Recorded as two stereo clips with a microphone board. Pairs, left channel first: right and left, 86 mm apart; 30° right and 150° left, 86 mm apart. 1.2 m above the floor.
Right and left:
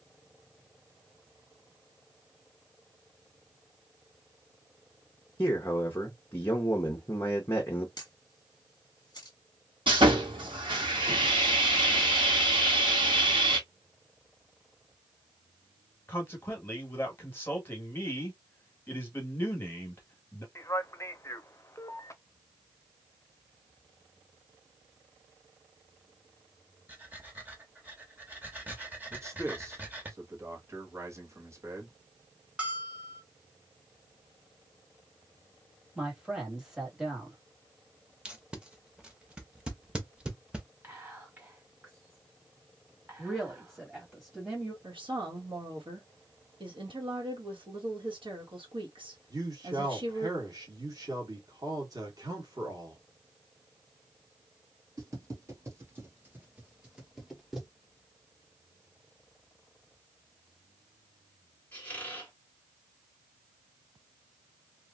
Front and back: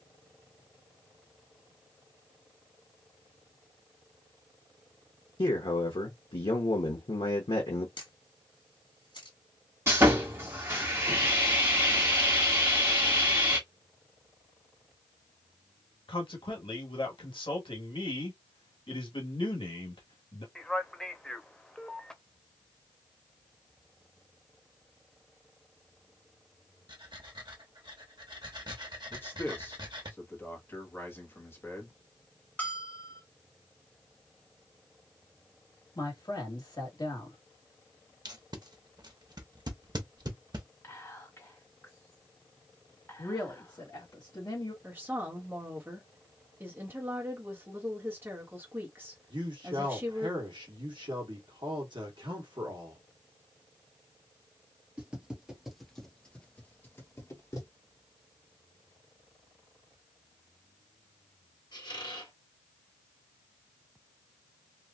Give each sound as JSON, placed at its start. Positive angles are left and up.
{"t": 5.4, "sound": "a man speaking", "azimuth_deg": -25, "distance_m": 0.9}
{"t": 8.0, "sound": "a camera shutter", "azimuth_deg": -50, "distance_m": 1.1}
{"t": 9.9, "sound": "sawing", "azimuth_deg": 90, "distance_m": 1.5}
{"t": 16.1, "sound": "a man speaking", "azimuth_deg": -25, "distance_m": 1.4}
{"t": 20.6, "sound": "a man speaking", "azimuth_deg": -110, "distance_m": 0.6}
{"t": 26.9, "sound": "breathing", "azimuth_deg": 160, "distance_m": 1.0}
{"t": 29.1, "sound": "a man speaking", "azimuth_deg": 35, "distance_m": 1.2}
{"t": 32.6, "sound": "a bell", "azimuth_deg": 25, "distance_m": 1.1}
{"t": 36.0, "sound": "a man speaking", "azimuth_deg": 10, "distance_m": 1.6}
{"t": 38.2, "sound": "tape being pulled", "azimuth_deg": 165, "distance_m": 0.8}
{"t": 40.8, "sound": "whispering", "azimuth_deg": 30, "distance_m": 1.9}
{"t": 43.2, "sound": "a woman speaking", "azimuth_deg": 5, "distance_m": 1.6}
{"t": 44.8, "sound": "a woman speaking", "azimuth_deg": 85, "distance_m": 1.4}
{"t": 49.3, "sound": "a man speaking", "azimuth_deg": 130, "distance_m": 1.1}
{"t": 55.0, "sound": "footsteps", "azimuth_deg": 90, "distance_m": 1.5}
{"t": 61.7, "sound": "a squeak", "azimuth_deg": -25, "distance_m": 1.2}